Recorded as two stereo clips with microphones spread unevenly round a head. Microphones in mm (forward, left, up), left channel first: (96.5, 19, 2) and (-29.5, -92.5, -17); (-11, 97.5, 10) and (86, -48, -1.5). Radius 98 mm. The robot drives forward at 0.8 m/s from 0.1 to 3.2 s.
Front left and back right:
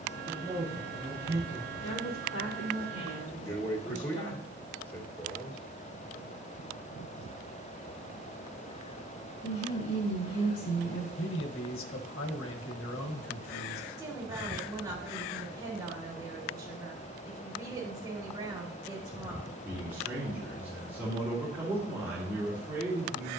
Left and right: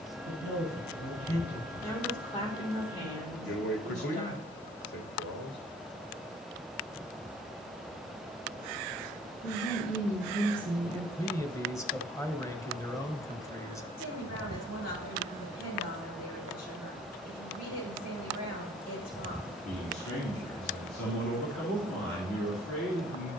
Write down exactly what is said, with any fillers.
Everyone's clapping their hands. Get away quickly. Many of these of high rank in their own countries. Stanley Brown is one author you can depend on in narrative sugar. If you read it in Stanley Brown, it's wrong. Being strangers and somewhat overcome with wine, we are afraid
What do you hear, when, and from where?
0.2 s a man speaking: 145° left, 4.5 m; by 2.0 s 150° left, 5.5 m
1.8 s a woman speaking: 55° left, 3 m; by 4.3 s 75° left, 2.5 m
3.3 s a man speaking: 105° left, 1.5 m
9.4 s a woman speaking: 55° left, 1.2 m
11.2 s a man speaking: 50° left, 1.1 m
14.0 s a woman speaking: 150° left, 4 m
19.6 s a man speaking: 140° left, 3 m